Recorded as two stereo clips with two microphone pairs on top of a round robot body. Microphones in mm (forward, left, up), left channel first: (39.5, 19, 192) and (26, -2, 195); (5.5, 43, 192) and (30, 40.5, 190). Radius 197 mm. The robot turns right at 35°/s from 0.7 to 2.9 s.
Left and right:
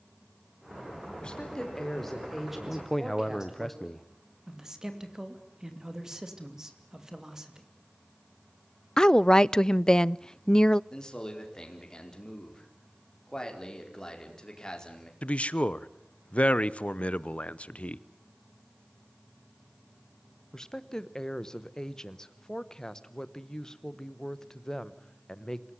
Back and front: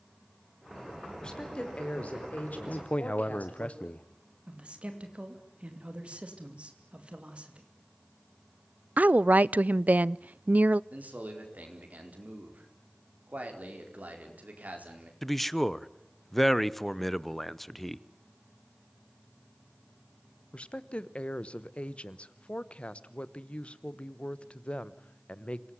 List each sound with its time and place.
1.2 s a woman speaking: 110° left, 4.5 m; by 3.7 s 170° left, 4.5 m
2.7 s a man speaking: 130° left, 1.1 m; by 4.1 s 140° left, 1.1 m
4.5 s a man speaking: 50° right, 2.5 m
9.0 s a woman speaking: straight ahead, 0.5 m
10.9 s a man speaking: 5° right, 4.5 m
15.2 s a man speaking: 85° left, 1.1 m
20.5 s a woman speaking: 130° left, 1.1 m